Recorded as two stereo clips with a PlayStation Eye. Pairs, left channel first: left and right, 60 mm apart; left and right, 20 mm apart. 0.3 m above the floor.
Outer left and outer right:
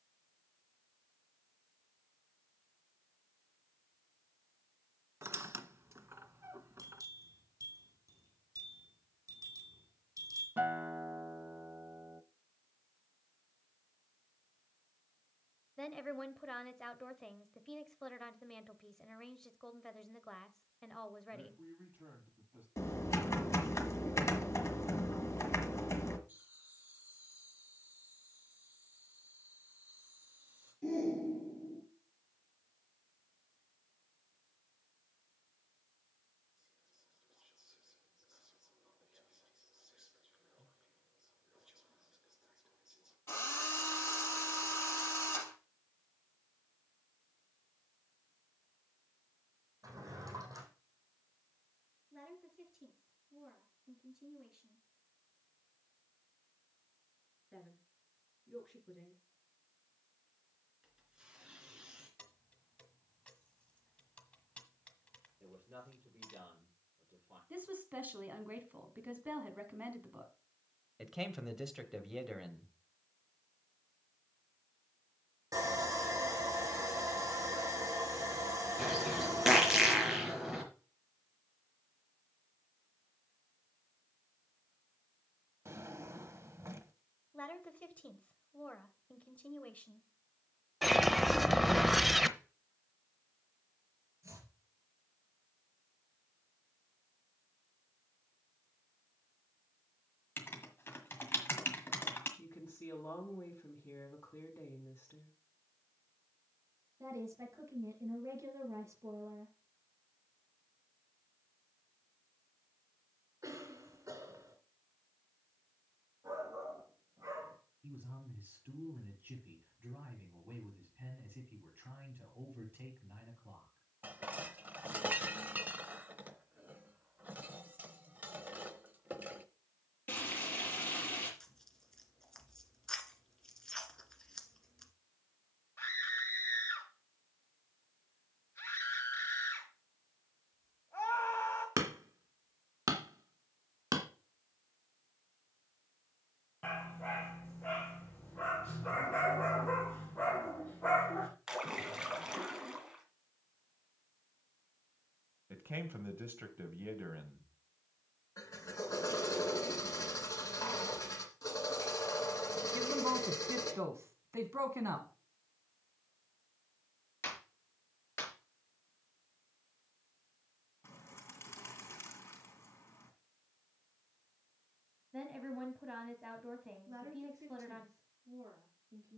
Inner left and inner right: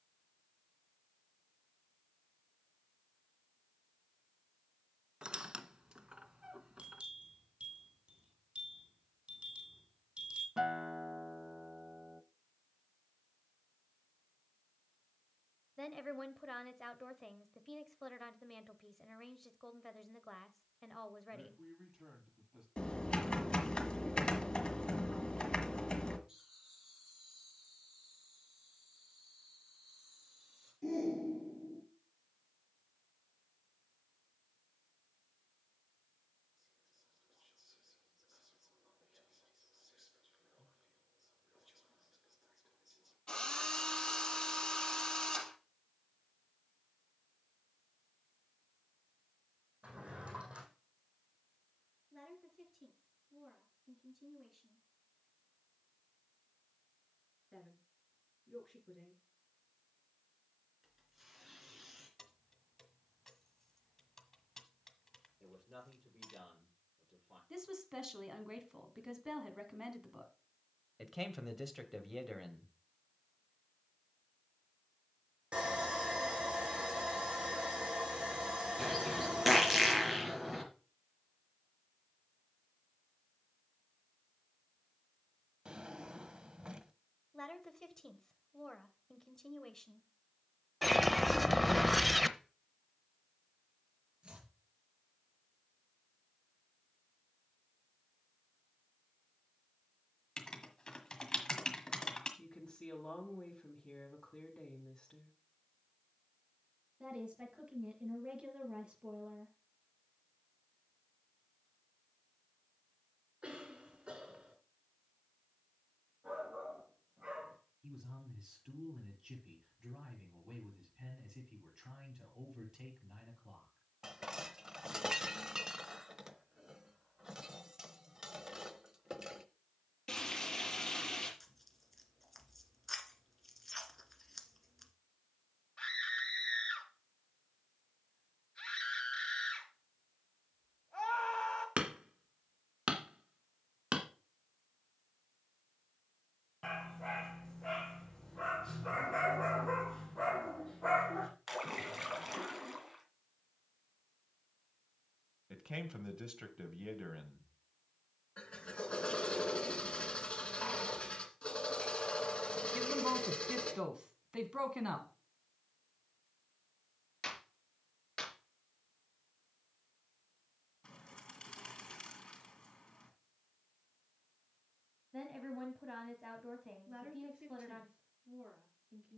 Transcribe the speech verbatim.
Then everyone put on its outdoor things, the phoenix fluttered onto the mantelpiece and arranged its golden feathers in the glass, and all was ready. If we return to the festival. Letter the fifteenth, Laura, in continuation. seven. Yorkshire pudding. There was nothing to be done but to find. This was specially ungrateful because Belle had recommended the book. It came from the district of Yederen. Letter the fifteenth, Laura, in continuation. You can see a long way from here of a clear day, mister. That is by cooking it in a regular rice boiler. He was on his stool in a jiffy, driving away with his pen as if he were trying to overtake nine o'clock. It came from the district of Yederen. Give them both a stiff dose. They've broken up. Then everyone put on its outdoor things. The phoenix fluttered on Laura.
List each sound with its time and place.
5.2 s a squeak: 50° right (ahead or behind), 0.6 m
6.8 s a bell: 70° right (ahead or behind), 2.5 m
10.6 s a guitar: 35° right (ahead or behind), 0.6 m
15.8 s a woman speaking: 10° left (ahead or behind), 0.9 m
21.3 s a man speaking: 35° right (ahead or behind), 7.5 m
22.8 s typing on a keyboard: 60° left (ahead or behind), 1.6 m
26.3 s laughter: 40° right (ahead or behind), 6.5 m
30.8 s a shout: 15° left (ahead or behind), 6 m
36.6 s whispering: 10° right (ahead or behind), 3.5 m
43.3 s a drill: 45° left (ahead or behind), 4 m
49.8 s a drawer: 90° right, 4 m
52.1 s a woman speaking: 10° right (ahead or behind), 6 m
57.5 s a woman speaking: 5° left (ahead or behind), 5 m
60.8 s tearing paper: 15° right (ahead or behind), 3 m
62.2 s keys jangling: 25° left (ahead or behind), 1.6 m
65.4 s a man speaking: 30° right (ahead or behind), 7 m
67.5 s a woman speaking: 30° right (ahead or behind), 2 m
71.0 s a man speaking: 5° right (ahead or behind), 1.7 m
75.5 s sawing: 70° right (ahead or behind), 4.5 m
78.8 s a bird: 5° right (ahead or behind), 4.5 m
85.7 s a drawer: 50° right (ahead or behind), 1.1 m
87.3 s a woman speaking: 25° left (ahead or behind), 1.3 m
90.8 s a whoosh: centre (ahead or behind), 0.7 m
94.2 s chopping: 60° right (ahead or behind), 4.5 m
100.4 s writing: 45° left (ahead or behind), 1.8 m
102.4 s a woman speaking: 50° left (ahead or behind), 2 m
107.0 s a woman speaking: 60° right (ahead or behind), 5 m
113.4 s a cough: 70° right (ahead or behind), 4 m
116.2 s a shout: 65° right (ahead or behind), 4 m
117.8 s a man speaking: 35° right (ahead or behind), 8 m
124.0 s dishes clattering: 30° right (ahead or behind), 0.8 m
130.1 s frying: 35° left (ahead or behind), 5 m
131.4 s tearing paper: 10° left (ahead or behind), 1.4 m
135.8 s a scream: 50° left (ahead or behind), 2.5 m
141.8 s hammering: 75° right (ahead or behind), 1.1 m
146.6 s a dog barking: 25° left (ahead or behind), 4.5 m
151.5 s a splash: 10° right (ahead or behind), 2 m
155.5 s a man speaking: 40° right (ahead or behind), 1.8 m
158.4 s a drill: 75° left (ahead or behind), 1.9 m
162.7 s a man speaking: 55° right (ahead or behind), 2.5 m
167.2 s a clap: 40° left (ahead or behind), 4.5 m
170.8 s a bird: 50° left (ahead or behind), 3 m
175.1 s a woman speaking: 15° right (ahead or behind), 1.8 m
176.9 s a woman speaking: 75° right (ahead or behind), 4.5 m